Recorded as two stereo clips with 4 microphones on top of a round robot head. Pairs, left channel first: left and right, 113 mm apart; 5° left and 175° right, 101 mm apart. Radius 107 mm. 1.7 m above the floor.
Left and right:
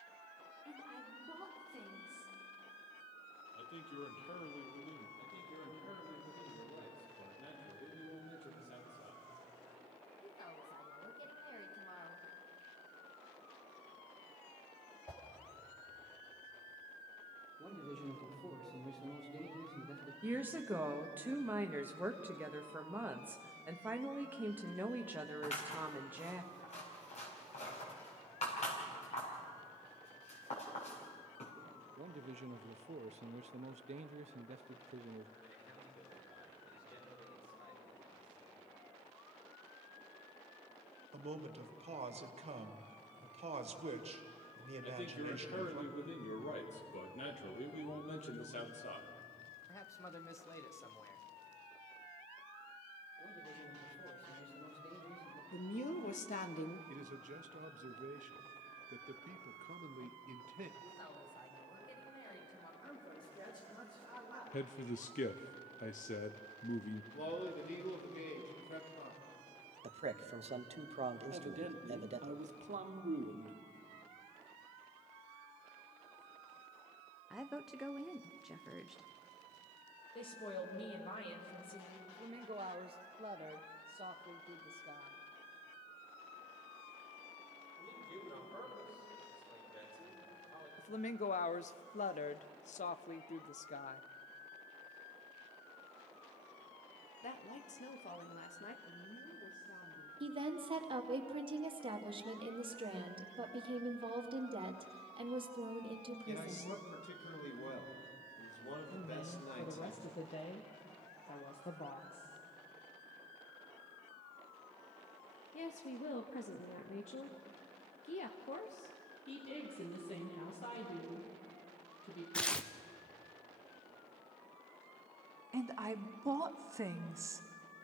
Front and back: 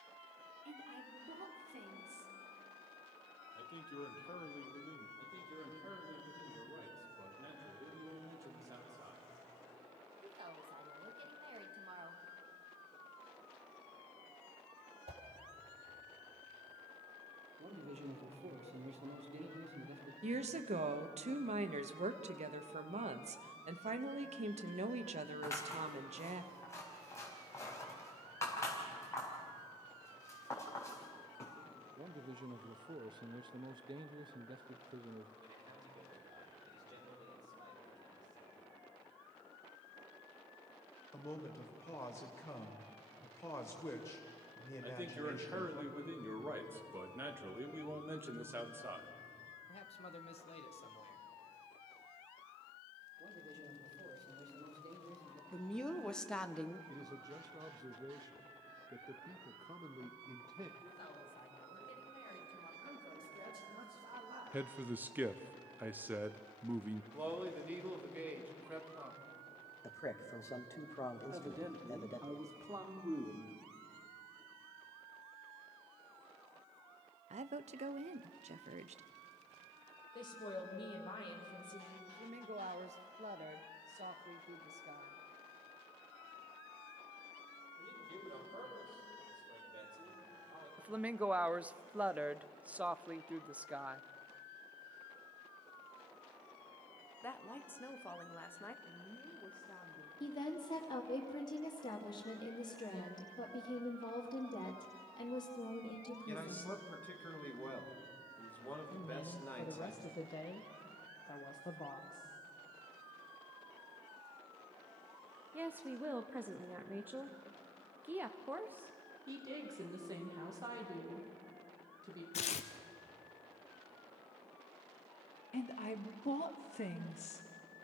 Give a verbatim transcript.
And I want things. I think you're entirely within. I think you're entirely within your rights, but naturally you will naturally satisfy. You tell us how we're getting married tomorrow. One division of the force in which the most dangerous investigators. Years ago, two miners worked together for months and finally came to know each other as Tom and Jack. One division of the force in which the most dangerous and desperate prisoners. A moment of pause had come, a pause which, in the I think you're entirely within your rights, but naturally we won't mention this outside. Perhaps Mother mislaid it somewhere. One division of the force in which the most dangerous and the mule was standing. It is a just observation that the people commonly intend. Head for the skiff, I said, moving. Slowly, the needle of the gauge crept up. A prick from some two-pronged instrument, evidently. I was plumb ruined. I vote to go in, Jeff urged. They spoiled me in my infancy. Flamingo hours fluttered softly through the sky. We didn't do it on purpose, explained Betsy. Flamingo hours fluttered softly through the sky. That light snow falling last night, the moon was standing. He then set up a printing establishment in the Strand, but became involved in debt and was thrown into prison. Yet I slept particularly well. It was one of the and best then, nights. For the rest of the day, I was the boss. Yes, we will presently, Aunt Rachel. Yeah, of course. He digs in the same house I do. To be And I bought things.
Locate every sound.
0.7 s a woman speaking: 175° right, 2 m
3.5 s a man speaking: 50° left, 1.5 m
5.2 s a man speaking: 130° left, 3.5 m
10.2 s a woman speaking: 150° left, 2 m
15.1 s a whoosh: 170° left, 2.5 m
17.6 s a man speaking: 175° left, 2 m
20.2 s a woman speaking: 165° right, 1.1 m
25.4 s scissors: 65° left, 5 m
32.0 s a man speaking: 125° right, 0.5 m
35.4 s a man speaking: 135° left, 8.5 m
41.1 s a man speaking: 65° right, 2 m
44.8 s a man speaking: 120° left, 2.5 m
49.7 s a man speaking: 25° left, 1.9 m
53.2 s a man speaking: 135° left, 4.5 m
55.5 s a woman speaking: 90° left, 1.1 m
56.9 s a man speaking: 110° right, 0.9 m
60.8 s a woman speaking: 40° left, 5.5 m
62.8 s a man speaking: 145° left, 4.5 m
64.5 s a man speaking: 115° left, 0.6 m
67.1 s a man speaking: 110° left, 3 m
69.8 s a man speaking: 60° right, 1.2 m
71.3 s a man speaking: 110° right, 1.1 m
77.3 s a woman speaking: straight behind, 0.7 m
80.2 s a woman speaking: 50° left, 3.5 m
82.1 s a woman speaking: 145° right, 0.9 m
87.8 s a man speaking: 140° left, 8.5 m
90.8 s a woman speaking: 110° left, 0.6 m
97.2 s a woman speaking: 75° left, 1.3 m
98.8 s a woman speaking: 80° left, 1.7 m
100.2 s a woman speaking: 50° right, 2 m
106.3 s a man speaking: 80° left, 2.5 m
108.9 s a woman speaking: 55° left, 1.4 m
115.5 s a woman speaking: 115° left, 0.9 m
119.3 s a woman speaking: 130° left, 2.5 m
122.3 s tearing paper: 10° left, 0.7 m
125.5 s a woman speaking: 30° right, 0.9 m